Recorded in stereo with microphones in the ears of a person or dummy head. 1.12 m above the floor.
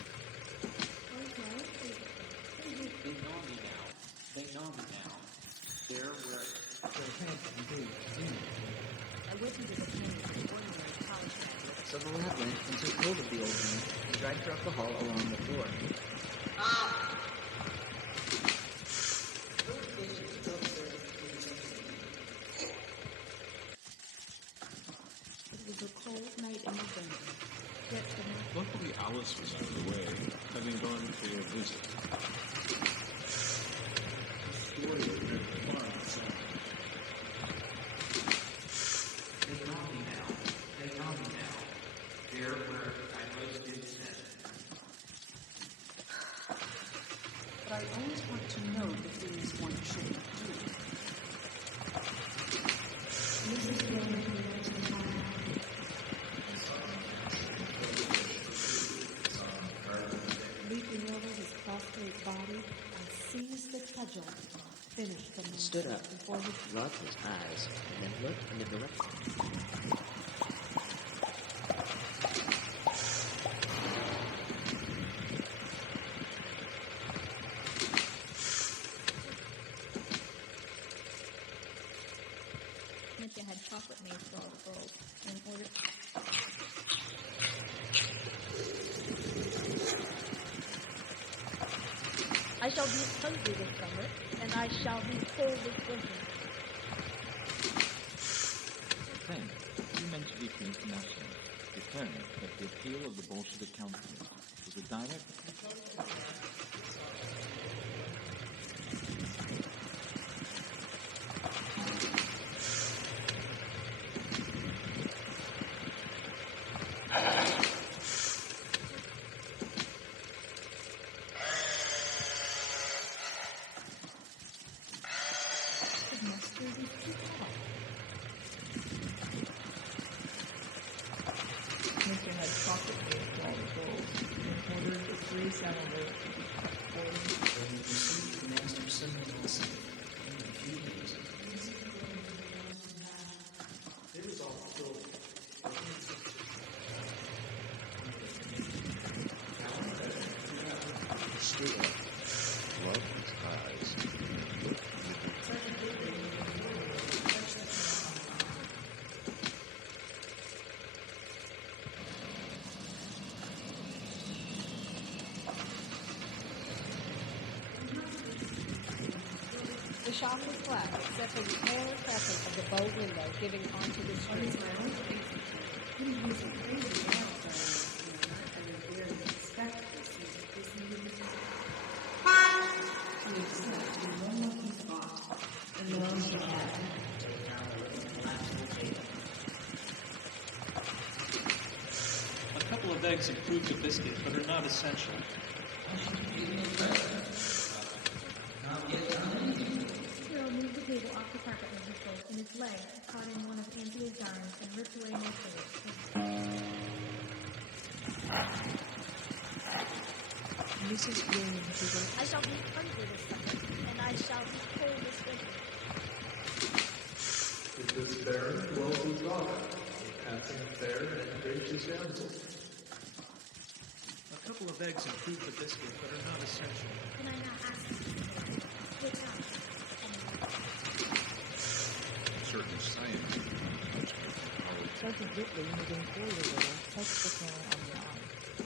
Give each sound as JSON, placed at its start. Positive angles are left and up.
{"t": 1.1, "sound": "a woman speaking", "side_deg": 25, "distance_m": 1.7}
{"t": 3.0, "sound": "a man speaking", "side_deg": -25, "distance_m": 1.7}
{"t": 5.5, "sound": "a bicycle bell", "side_deg": -30, "distance_m": 9.5}
{"t": 7.0, "sound": "a man speaking", "side_deg": 50, "distance_m": 1.3}
{"t": 9.3, "sound": "a woman speaking", "side_deg": -70, "distance_m": 0.9}
{"t": 11.9, "sound": "a man speaking", "side_deg": -5, "distance_m": 0.9}
{"t": 16.6, "sound": "a scream", "side_deg": 0, "distance_m": 3.5}
{"t": 19.7, "sound": "a man speaking", "side_deg": 25, "distance_m": 4.0}
{"t": 22.5, "sound": "writing", "side_deg": -55, "distance_m": 2.5}
{"t": 25.5, "sound": "a woman speaking", "side_deg": 40, "distance_m": 0.9}
{"t": 28.5, "sound": "a man speaking", "side_deg": 35, "distance_m": 1.1}
{"t": 34.5, "sound": "a man speaking", "side_deg": -65, "distance_m": 1.9}
{"t": 39.4, "sound": "a man speaking", "side_deg": 10, "distance_m": 9.0}
{"t": 46.1, "sound": "breathing", "side_deg": -55, "distance_m": 4.5}
{"t": 47.7, "sound": "a woman speaking", "side_deg": 5, "distance_m": 1.9}
{"t": 53.4, "sound": "a woman speaking", "side_deg": -35, "distance_m": 5.5}
{"t": 56.5, "sound": "a man speaking", "side_deg": -75, "distance_m": 6.0}
{"t": 60.6, "sound": "a woman speaking", "side_deg": -30, "distance_m": 1.1}
{"t": 65.5, "sound": "a man speaking", "side_deg": 30, "distance_m": 0.8}
{"t": 69.0, "sound": "a pop", "side_deg": 50, "distance_m": 0.9}
{"t": 73.6, "sound": "a door slam", "side_deg": 25, "distance_m": 9.0}
{"t": 83.2, "sound": "a woman speaking", "side_deg": 35, "distance_m": 1.0}
{"t": 85.8, "sound": "chewing", "side_deg": 10, "distance_m": 0.8}
{"t": 88.3, "sound": "keys jangling", "side_deg": -60, "distance_m": 2.0}
{"t": 92.6, "sound": "a woman speaking", "side_deg": -5, "distance_m": 0.6}
{"t": 99.2, "sound": "a man speaking", "side_deg": -5, "distance_m": 0.9}
{"t": 105.4, "sound": "a woman speaking", "side_deg": 70, "distance_m": 5.0}
{"t": 111.8, "sound": "a snare drum", "side_deg": -25, "distance_m": 5.5}
{"t": 117.1, "sound": "a gunshot", "side_deg": 10, "distance_m": 1.8}
{"t": 121.3, "sound": "a camera shutter", "side_deg": 10, "distance_m": 5.5}
{"t": 126.1, "sound": "a woman speaking", "side_deg": 65, "distance_m": 0.9}
{"t": 132.1, "sound": "a woman speaking", "side_deg": -35, "distance_m": 1.3}
{"t": 137.5, "sound": "a man speaking", "side_deg": 70, "distance_m": 3.5}
{"t": 141.4, "sound": "a woman speaking", "side_deg": -70, "distance_m": 9.5}
{"t": 144.1, "sound": "a man speaking", "side_deg": 55, "distance_m": 4.0}
{"t": 149.6, "sound": "a man speaking", "side_deg": -45, "distance_m": 8.0}
{"t": 151.3, "sound": "a man speaking", "side_deg": -50, "distance_m": 0.6}
{"t": 155.4, "sound": "a woman speaking", "side_deg": 65, "distance_m": 6.5}
{"t": 162.0, "sound": "a bird", "side_deg": 0, "distance_m": 4.5}
{"t": 167.7, "sound": "a woman speaking", "side_deg": -85, "distance_m": 3.0}
{"t": 170.0, "sound": "a woman speaking", "side_deg": 35, "distance_m": 0.8}
{"t": 174.3, "sound": "a woman speaking", "side_deg": -55, "distance_m": 2.5}
{"t": 181.2, "sound": "a car horn", "side_deg": 75, "distance_m": 2.5}
{"t": 183.2, "sound": "a woman speaking", "side_deg": -60, "distance_m": 2.5}
{"t": 185.9, "sound": "a man speaking", "side_deg": 65, "distance_m": 5.0}
{"t": 192.5, "sound": "a man speaking", "side_deg": 45, "distance_m": 1.8}
{"t": 195.8, "sound": "a man speaking", "side_deg": -50, "distance_m": 8.0}
{"t": 200.3, "sound": "a woman speaking", "side_deg": 65, "distance_m": 1.2}
{"t": 206.2, "sound": "a guitar", "side_deg": -5, "distance_m": 0.9}
{"t": 208.0, "sound": "a rattle", "side_deg": -10, "distance_m": 4.0}
{"t": 210.8, "sound": "a woman speaking", "side_deg": -15, "distance_m": 0.5}
{"t": 212.2, "sound": "a woman speaking", "side_deg": 75, "distance_m": 0.7}
{"t": 217.8, "sound": "a man speaking", "side_deg": 10, "distance_m": 4.0}
{"t": 224.3, "sound": "a man speaking", "side_deg": -55, "distance_m": 1.3}
{"t": 227.2, "sound": "a woman speaking", "side_deg": 55, "distance_m": 2.0}
{"t": 232.4, "sound": "a man speaking", "side_deg": -65, "distance_m": 1.2}
{"t": 235.0, "sound": "a woman speaking", "side_deg": -15, "distance_m": 0.5}